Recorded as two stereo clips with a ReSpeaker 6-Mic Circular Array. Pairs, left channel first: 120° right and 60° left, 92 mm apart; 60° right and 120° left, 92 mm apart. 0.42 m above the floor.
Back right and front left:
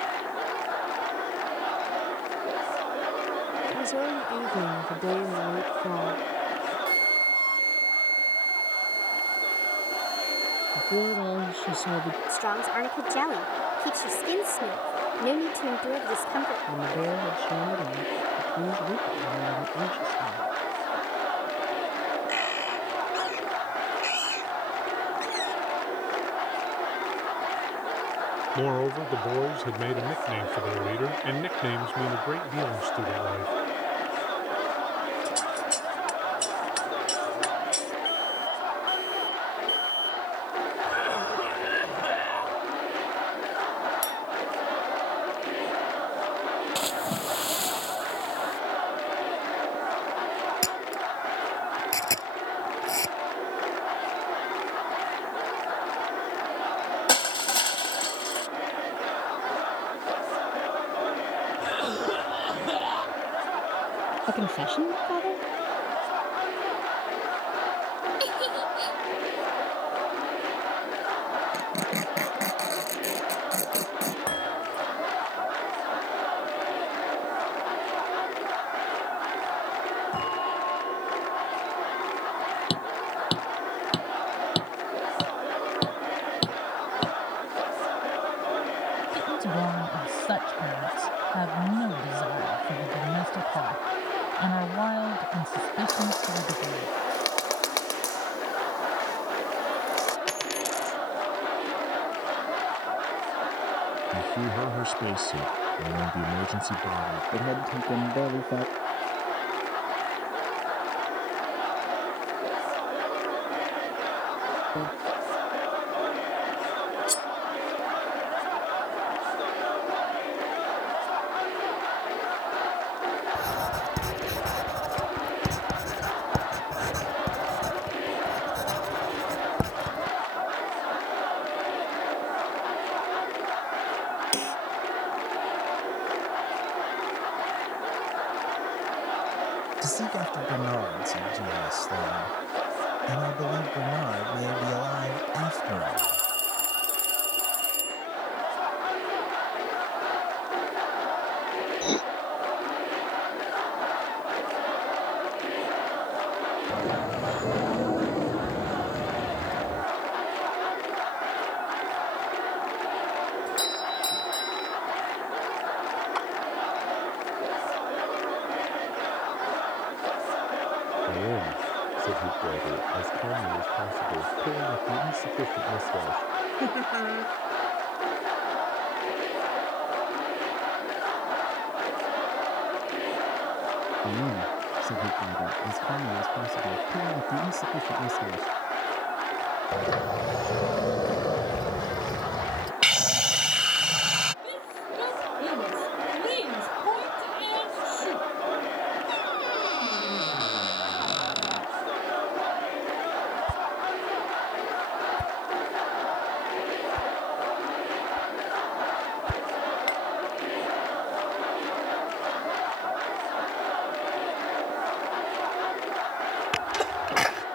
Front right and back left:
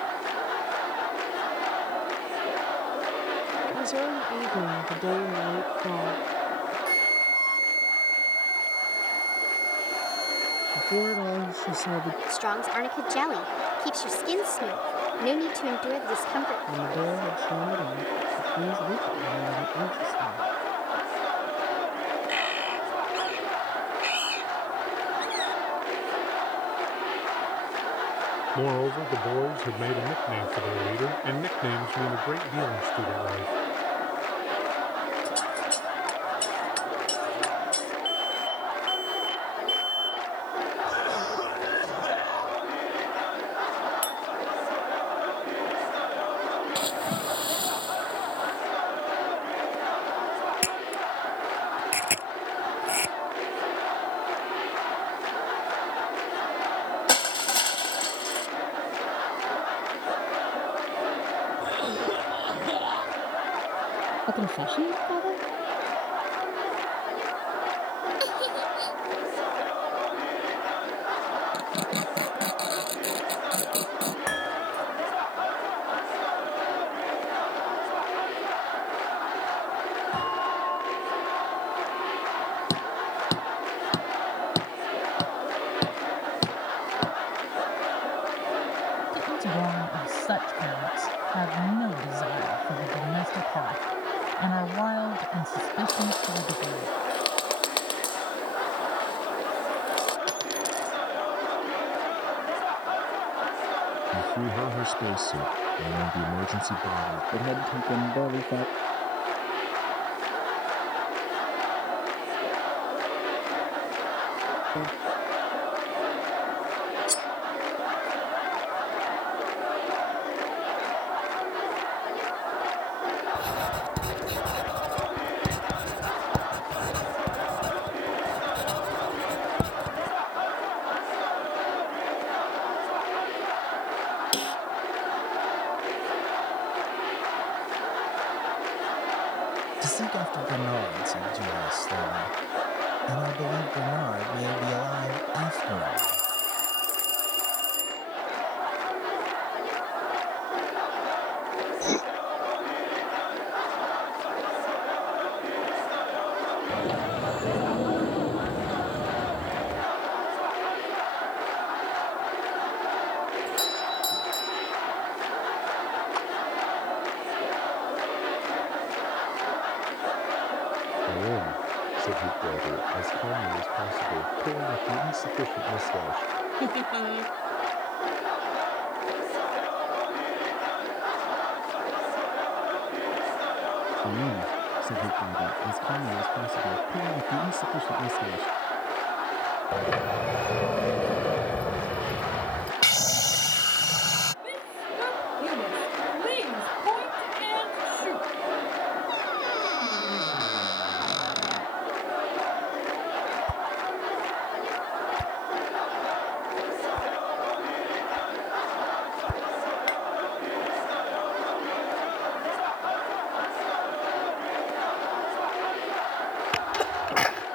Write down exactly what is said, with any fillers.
It was early evening of a day in the late fall. Before it all, she saw the Strong's Arnica Jelly. Keeps your skin smooth. No need to endure the discomfort. When the bear had thrown it out, she was with it and anxiously. Moreover, the boys had made a nickname for their leader, and nicknames mean a great deal in student life. A confession, Father? Kittens born of such parents have no desire for the domestic hearth, and are wild and suspicious to a degree. He threw her her spacesuit and learned the emergency bottle. It had taken barely five. To seek after Bernard, said Julia slowly, and I believe Bernard may be alive after all. Said his brother, as calmly as possible, pulling up the insufficient mustache. I am, said his brother, as calmly as possible, pulling up the insufficient mustache.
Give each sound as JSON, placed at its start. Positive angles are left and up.
{"t": 3.6, "sound": "a woman speaking", "azimuth_deg": -170}
{"t": 6.9, "sound": "a flute", "azimuth_deg": -100}
{"t": 10.8, "sound": "a woman speaking", "azimuth_deg": -110}
{"t": 12.3, "sound": "a woman speaking", "azimuth_deg": -130}
{"t": 16.7, "sound": "a woman speaking", "azimuth_deg": 160}
{"t": 22.3, "sound": "a bird", "azimuth_deg": -175}
{"t": 28.6, "sound": "a man speaking", "azimuth_deg": -30}
{"t": 35.2, "sound": "scissors", "azimuth_deg": -5}
{"t": 38.0, "sound": "an alarm", "azimuth_deg": -75}
{"t": 40.9, "sound": "a cough", "azimuth_deg": -60}
{"t": 44.0, "sound": "a clink", "azimuth_deg": -175}
{"t": 46.8, "sound": "a splash", "azimuth_deg": 150}
{"t": 50.6, "sound": "a camera shutter", "azimuth_deg": -175}
{"t": 57.1, "sound": "crushing", "azimuth_deg": -90}
{"t": 61.6, "sound": "a cough", "azimuth_deg": 145}
{"t": 64.3, "sound": "a woman speaking", "azimuth_deg": 155}
{"t": 68.2, "sound": "a giggle", "azimuth_deg": 80}
{"t": 71.5, "sound": "tearing paper", "azimuth_deg": 115}
{"t": 74.3, "sound": "a chime", "azimuth_deg": -150}
{"t": 80.1, "sound": "a bell", "azimuth_deg": -130}
{"t": 82.7, "sound": "hammering", "azimuth_deg": -115}
{"t": 89.1, "sound": "a woman speaking", "azimuth_deg": -95}
{"t": 95.9, "sound": "a bird", "azimuth_deg": -75}
{"t": 100.3, "sound": "a dropped coin", "azimuth_deg": 155}
{"t": 104.1, "sound": "a man speaking", "azimuth_deg": 85}
{"t": 107.3, "sound": "a man speaking", "azimuth_deg": -80}
{"t": 114.8, "sound": "a bicycle bell", "azimuth_deg": -85}
{"t": 117.1, "sound": "cutlery clinking", "azimuth_deg": -95}
{"t": 123.3, "sound": "writing", "azimuth_deg": 110}
{"t": 134.3, "sound": "a snare drum", "azimuth_deg": -60}
{"t": 139.8, "sound": "a man speaking", "azimuth_deg": 100}
{"t": 146.0, "sound": "a phone ringing", "azimuth_deg": -115}
{"t": 151.8, "sound": "writing", "azimuth_deg": -115}
{"t": 156.7, "sound": "a sliding door", "azimuth_deg": -65}
{"t": 163.5, "sound": "a doorbell", "azimuth_deg": -85}
{"t": 166.2, "sound": "a clap", "azimuth_deg": -25}
{"t": 171.1, "sound": "a man speaking", "azimuth_deg": 20}
{"t": 176.6, "sound": "laughter", "azimuth_deg": 120}
{"t": 184.0, "sound": "a man speaking", "azimuth_deg": -75}
{"t": 189.7, "sound": "a sliding door", "azimuth_deg": -130}
{"t": 192.8, "sound": "a scream", "azimuth_deg": -20}
{"t": 194.4, "sound": "a shout", "azimuth_deg": -130}
{"t": 199.1, "sound": "a squeak", "azimuth_deg": -100}
{"t": 203.5, "sound": "a whoosh", "azimuth_deg": 90}
{"t": 209.9, "sound": "tapping", "azimuth_deg": -90}
{"t": 216.5, "sound": "a sneeze", "azimuth_deg": -15}